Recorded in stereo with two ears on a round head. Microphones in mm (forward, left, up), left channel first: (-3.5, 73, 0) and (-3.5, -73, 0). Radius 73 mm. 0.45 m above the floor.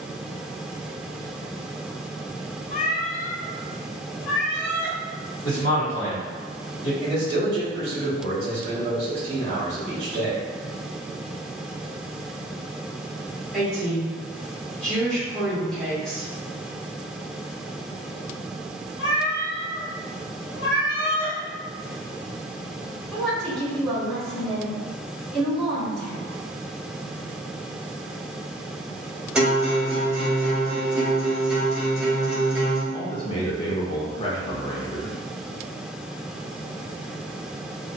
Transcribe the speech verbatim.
This is my plan. In this diligent pursuit of words, I spend about sixteen hours of each day. eighteen. Jewish Purim cakes. I want to give you a lesson in, in long tense.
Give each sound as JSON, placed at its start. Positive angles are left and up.
{"t": 2.7, "sound": "a cat meowing", "side_deg": 40, "distance_m": 0.5}
{"t": 5.4, "sound": "a man speaking", "side_deg": 45, "distance_m": 1.8}
{"t": 7.0, "sound": "a man speaking", "side_deg": -35, "distance_m": 1.4}
{"t": 13.5, "sound": "a woman speaking", "side_deg": 5, "distance_m": 1.1}
{"t": 19.0, "sound": "a cat meowing", "side_deg": 75, "distance_m": 1.6}
{"t": 23.1, "sound": "a woman speaking", "side_deg": 5, "distance_m": 1.8}
{"t": 29.4, "sound": "a guitar", "side_deg": -5, "distance_m": 1.3}
{"t": 32.9, "sound": "a man speaking", "side_deg": 30, "distance_m": 0.8}